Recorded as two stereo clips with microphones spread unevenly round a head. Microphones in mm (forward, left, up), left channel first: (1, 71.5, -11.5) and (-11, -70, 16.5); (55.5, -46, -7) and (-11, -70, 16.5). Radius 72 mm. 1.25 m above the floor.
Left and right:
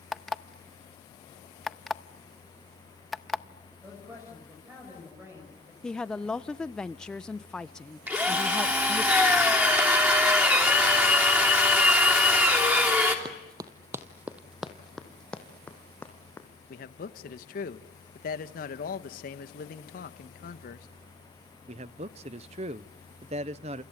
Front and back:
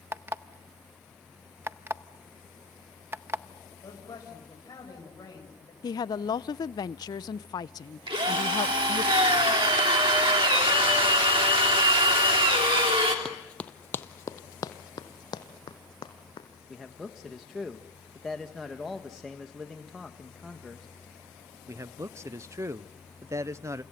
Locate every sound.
0.1 s an alarm clock: 175° right, 0.6 m
3.8 s a man speaking: 20° right, 6 m
5.8 s a woman speaking: 5° left, 0.5 m
8.1 s a drill: 175° right, 3 m
13.2 s running footsteps: 85° right, 1.6 m; by 16.5 s 5° left, 3.5 m
16.7 s a man speaking: 105° left, 1.5 m
21.7 s a man speaking: 110° right, 0.6 m